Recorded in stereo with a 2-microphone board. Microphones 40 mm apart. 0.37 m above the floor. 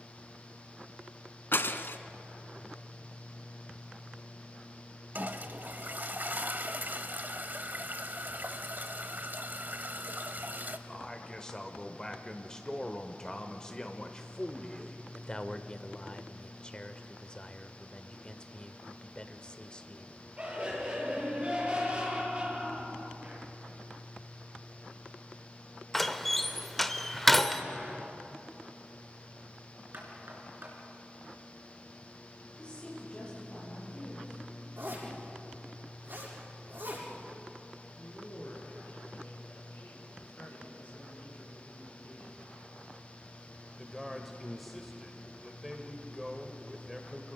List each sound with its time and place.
1.5 s breaking glass: 65° left (ahead or behind), 0.9 m
5.2 s a toilet flushing: 55° right (ahead or behind), 0.8 m
10.9 s a man speaking: 20° left (ahead or behind), 1.0 m
15.1 s a man speaking: 25° left (ahead or behind), 0.9 m
20.4 s laughter: 30° right (ahead or behind), 8 m
25.9 s a door slam: 5° left (ahead or behind), 0.8 m
29.9 s knocking: 60° right (ahead or behind), 4 m
32.6 s a woman speaking: 25° left (ahead or behind), 9.5 m
34.8 s a zipper: 65° right (ahead or behind), 7 m
38.0 s a man speaking: 55° left (ahead or behind), 4.5 m
43.8 s a man speaking: centre (ahead or behind), 1.2 m